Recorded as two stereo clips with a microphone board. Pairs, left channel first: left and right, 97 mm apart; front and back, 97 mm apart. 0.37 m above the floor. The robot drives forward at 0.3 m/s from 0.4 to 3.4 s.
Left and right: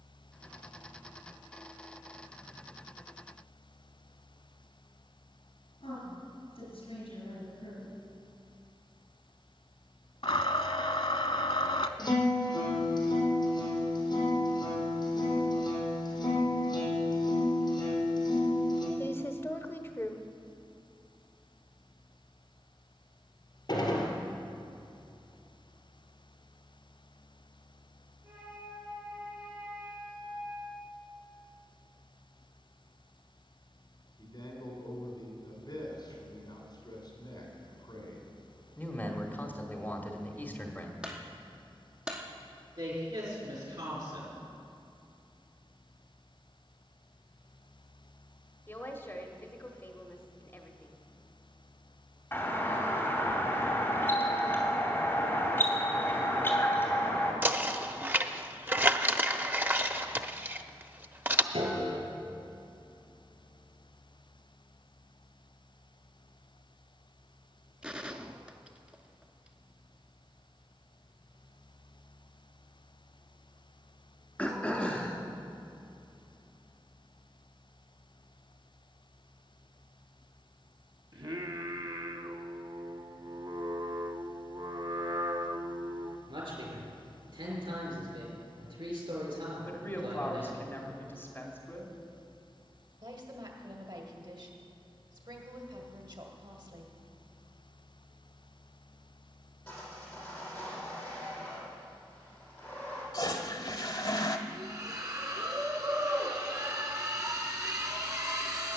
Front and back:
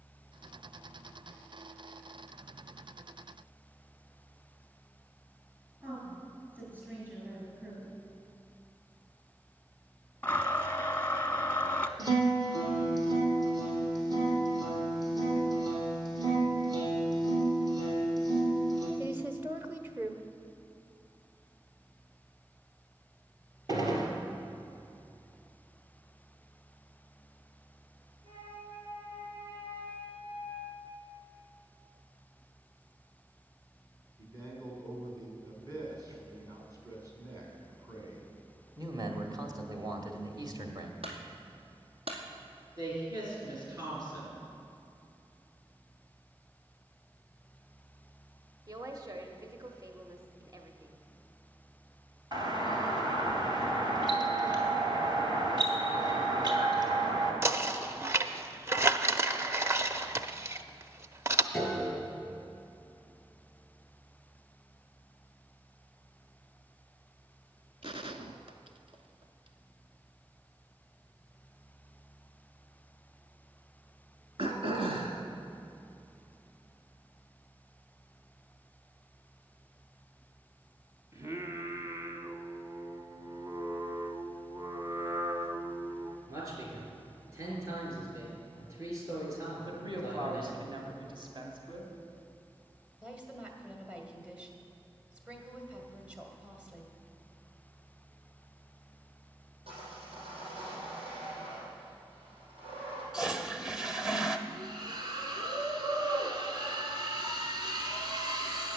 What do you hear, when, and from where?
5.8 s a woman speaking: 110° left, 5.5 m
10.2 s a blender: 70° left, 0.7 m
12.0 s a guitar: 135° left, 3.5 m
19.0 s a woman speaking: 130° left, 0.9 m
23.7 s a gunshot: 130° left, 2.5 m
28.2 s a flute: 150° right, 5.5 m
34.2 s a man speaking: 130° left, 3.5 m
38.8 s a man speaking: 155° left, 1.7 m
41.0 s a clunk: 170° right, 2 m
42.8 s a woman speaking: 130° right, 6 m
48.7 s a woman speaking: 145° left, 1.2 m
52.3 s a doorbell: 155° left, 2.5 m
57.4 s knocking: 140° right, 0.6 m
61.5 s a piano: 90° right, 3 m
67.8 s a gunshot: 170° right, 0.8 m
74.4 s throat clearing: 170° left, 1.7 m
81.1 s singing: 120° right, 1.0 m
86.3 s a man speaking: 120° right, 5.5 m
89.7 s a woman speaking: 160° left, 2.5 m
93.0 s a woman speaking: 105° right, 1.9 m
99.7 s sawing: 165° left, 6 m
103.1 s a toilet flushing: 100° left, 1.0 m
104.5 s a splash: 140° right, 2 m